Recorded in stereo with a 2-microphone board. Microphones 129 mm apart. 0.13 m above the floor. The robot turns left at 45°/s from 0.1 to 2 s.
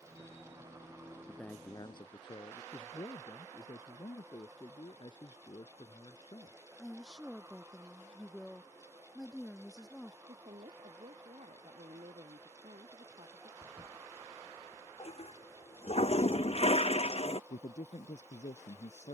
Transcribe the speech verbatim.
The baggy arms of the chair. She's bored, Beth. Is as wonderful a figure as his bored but hard shop. I am sure, Bethany, you will. My dear Missus Marsh took a lick of rich water that will enable him to climb to the top of the chair. With a different disposition, he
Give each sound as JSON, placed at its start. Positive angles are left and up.
{"t": 1.3, "sound": "a man speaking", "azimuth_deg": 170}
{"t": 2.7, "sound": "a man speaking", "side_deg": 40}
{"t": 6.8, "sound": "a woman speaking", "side_deg": 0}
{"t": 10.3, "sound": "a woman speaking", "side_deg": -60}
{"t": 13.6, "sound": "a toilet flushing", "side_deg": 50}
{"t": 17.5, "sound": "a man speaking", "side_deg": 65}